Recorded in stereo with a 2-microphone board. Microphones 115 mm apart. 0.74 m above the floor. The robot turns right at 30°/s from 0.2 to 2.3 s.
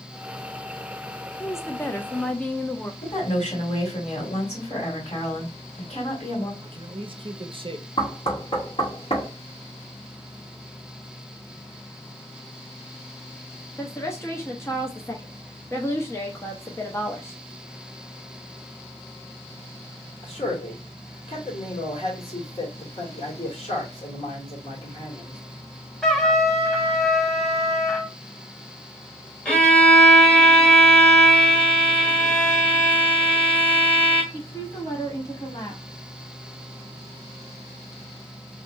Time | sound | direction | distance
1.4 | a woman speaking | 25° left (ahead or behind) | 0.6 m
3.0 | a woman speaking | 55° left (ahead or behind) | 2 m
6.6 | a man speaking | 45° right (ahead or behind) | 0.6 m
8.0 | knocking | 55° left (ahead or behind) | 1.5 m
13.8 | a woman speaking | 20° left (ahead or behind) | 0.7 m
20.2 | a man speaking | 55° left (ahead or behind) | 1.9 m
26.0 | a trumpet | 5° left (ahead or behind) | 1.0 m
29.4 | a violin | 5° left (ahead or behind) | 1.6 m
34.3 | a woman speaking | 30° left (ahead or behind) | 1.6 m